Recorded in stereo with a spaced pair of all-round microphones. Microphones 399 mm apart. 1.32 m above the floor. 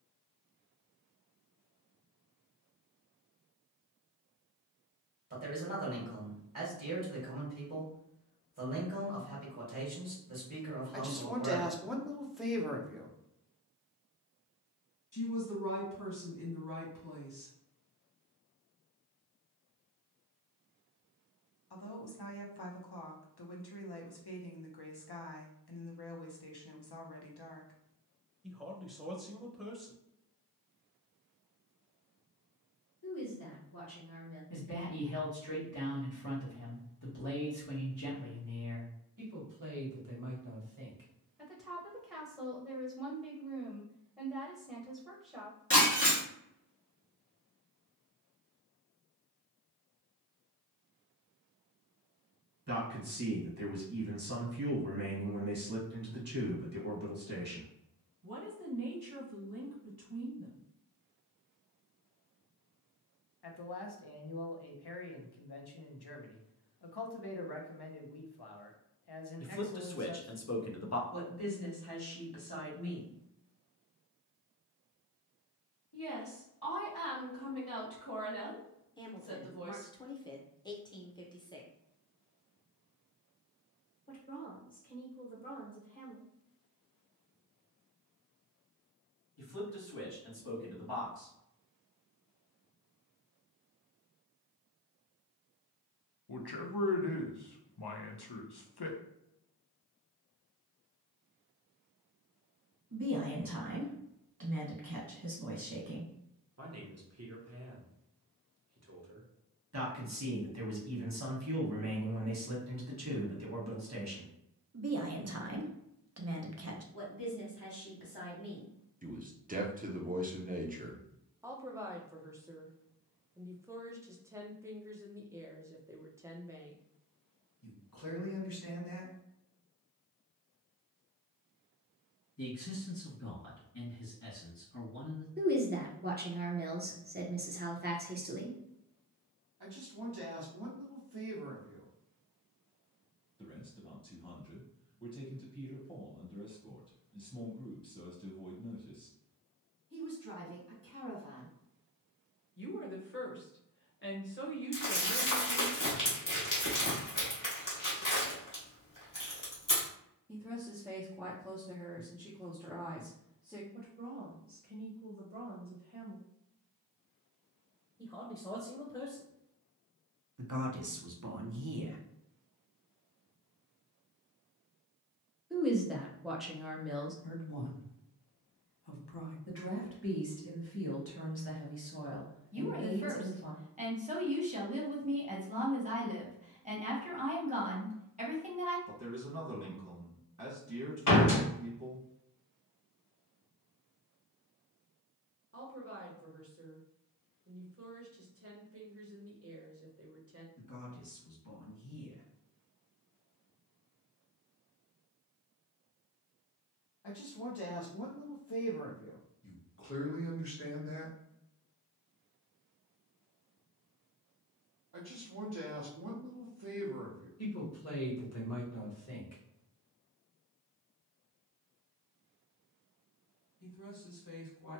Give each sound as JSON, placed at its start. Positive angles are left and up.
{"t": 5.3, "sound": "a man speaking", "side_deg": -40, "distance_m": 1.2}
{"t": 10.9, "sound": "a man speaking", "side_deg": 0, "distance_m": 0.6}
{"t": 15.1, "sound": "a woman speaking", "side_deg": 50, "distance_m": 1.6}
{"t": 21.7, "sound": "a woman speaking", "side_deg": 70, "distance_m": 0.7}
{"t": 28.4, "sound": "a man speaking", "side_deg": 0, "distance_m": 0.8}
{"t": 33.0, "sound": "a woman speaking", "side_deg": 60, "distance_m": 1.0}
{"t": 34.5, "sound": "a man speaking", "side_deg": 50, "distance_m": 1.0}
{"t": 39.2, "sound": "a man speaking", "side_deg": -50, "distance_m": 1.1}
{"t": 41.4, "sound": "a woman speaking", "side_deg": -10, "distance_m": 0.7}
{"t": 45.7, "sound": "breaking glass", "side_deg": 45, "distance_m": 1.1}
{"t": 52.7, "sound": "a man speaking", "side_deg": -40, "distance_m": 1.2}
{"t": 58.2, "sound": "a woman speaking", "side_deg": -60, "distance_m": 1.2}
{"t": 63.4, "sound": "a man speaking", "side_deg": 70, "distance_m": 0.6}
{"t": 69.4, "sound": "a man speaking", "side_deg": 40, "distance_m": 0.6}
{"t": 71.1, "sound": "a woman speaking", "side_deg": 75, "distance_m": 1.4}
{"t": 75.9, "sound": "a woman speaking", "side_deg": 70, "distance_m": 1.1}
{"t": 79.0, "sound": "a woman speaking", "side_deg": 10, "distance_m": 0.6}
{"t": 84.1, "sound": "a woman speaking", "side_deg": 20, "distance_m": 0.8}
{"t": 89.4, "sound": "a man speaking", "side_deg": 65, "distance_m": 1.4}
{"t": 96.3, "sound": "a man speaking", "side_deg": 70, "distance_m": 0.6}
{"t": 102.9, "sound": "a woman speaking", "side_deg": -55, "distance_m": 1.3}
{"t": 106.6, "sound": "a man speaking", "side_deg": -40, "distance_m": 0.9}
{"t": 109.7, "sound": "a man speaking", "side_deg": -40, "distance_m": 1.1}
{"t": 114.7, "sound": "a woman speaking", "side_deg": -40, "distance_m": 0.6}
{"t": 116.9, "sound": "a woman speaking", "side_deg": 80, "distance_m": 1.4}
{"t": 119.0, "sound": "a man speaking", "side_deg": -20, "distance_m": 0.5}
{"t": 121.4, "sound": "a woman speaking", "side_deg": -5, "distance_m": 0.5}
{"t": 127.6, "sound": "a man speaking", "side_deg": 55, "distance_m": 1.1}
{"t": 132.4, "sound": "a man speaking", "side_deg": 45, "distance_m": 1.6}
{"t": 135.4, "sound": "a woman speaking", "side_deg": -25, "distance_m": 0.7}
{"t": 139.6, "sound": "a man speaking", "side_deg": -70, "distance_m": 0.8}
{"t": 143.4, "sound": "a man speaking", "side_deg": 10, "distance_m": 1.0}
{"t": 149.9, "sound": "a woman speaking", "side_deg": -50, "distance_m": 1.2}
{"t": 152.6, "sound": "a woman speaking", "side_deg": 30, "distance_m": 0.9}
{"t": 154.7, "sound": "crumpling", "side_deg": 50, "distance_m": 1.3}
{"t": 160.3, "sound": "a woman speaking", "side_deg": -5, "distance_m": 0.6}
{"t": 163.7, "sound": "a woman speaking", "side_deg": -30, "distance_m": 0.9}
{"t": 168.0, "sound": "a man speaking", "side_deg": 10, "distance_m": 0.7}
{"t": 170.4, "sound": "a man speaking", "side_deg": -50, "distance_m": 0.6}
{"t": 175.5, "sound": "a woman speaking", "side_deg": 0, "distance_m": 0.8}
{"t": 177.2, "sound": "a man speaking", "side_deg": 75, "distance_m": 0.8}
{"t": 179.5, "sound": "a woman speaking", "side_deg": 30, "distance_m": 1.2}
{"t": 182.5, "sound": "a woman speaking", "side_deg": -20, "distance_m": 0.9}
{"t": 188.9, "sound": "a man speaking", "side_deg": -40, "distance_m": 1.4}
{"t": 191.1, "sound": "a door slam", "side_deg": 70, "distance_m": 1.5}
{"t": 195.5, "sound": "a woman speaking", "side_deg": -35, "distance_m": 0.9}
{"t": 200.6, "sound": "a man speaking", "side_deg": 50, "distance_m": 1.6}
{"t": 207.0, "sound": "a man speaking", "side_deg": 80, "distance_m": 0.6}
{"t": 209.4, "sound": "a man speaking", "side_deg": 35, "distance_m": 1.2}
{"t": 214.9, "sound": "a man speaking", "side_deg": -65, "distance_m": 0.8}
{"t": 217.4, "sound": "a man speaking", "side_deg": 40, "distance_m": 1.0}
{"t": 223.6, "sound": "a woman speaking", "side_deg": 55, "distance_m": 1.4}